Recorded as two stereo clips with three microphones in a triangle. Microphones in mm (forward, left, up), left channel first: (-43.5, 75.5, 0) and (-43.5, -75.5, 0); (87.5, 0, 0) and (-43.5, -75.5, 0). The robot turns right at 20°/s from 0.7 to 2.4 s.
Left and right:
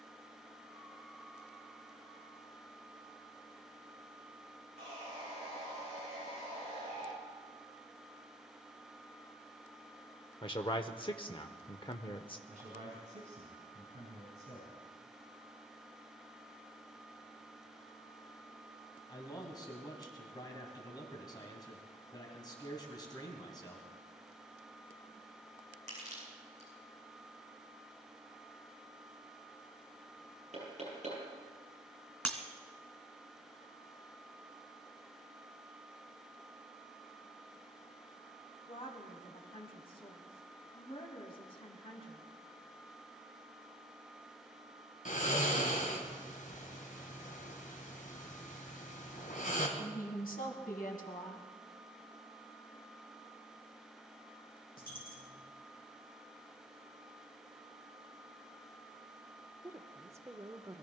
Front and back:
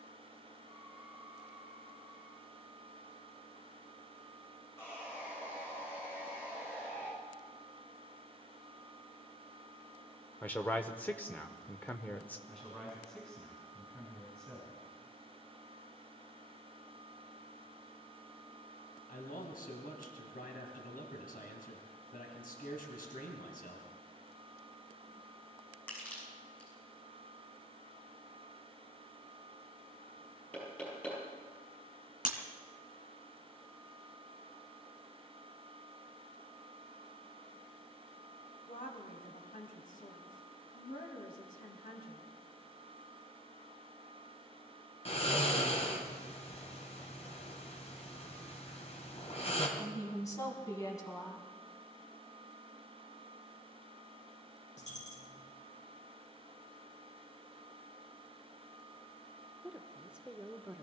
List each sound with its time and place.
4.8 s sawing: 40° right, 7.5 m
10.4 s a man speaking: 100° left, 0.8 m
12.5 s a man speaking: 55° right, 4 m
19.1 s a man speaking: 30° left, 2.5 m
25.9 s crushing: 50° right, 7.5 m
30.5 s knocking: 50° right, 8 m
32.2 s breaking glass: 170° left, 1.8 m
38.7 s a woman speaking: 40° left, 3.5 m
45.0 s snoring: 70° left, 2.5 m
49.8 s a woman speaking: 95° left, 3.5 m
54.8 s a dropped coin: 70° left, 5.5 m
59.6 s a woman speaking: 80° right, 0.7 m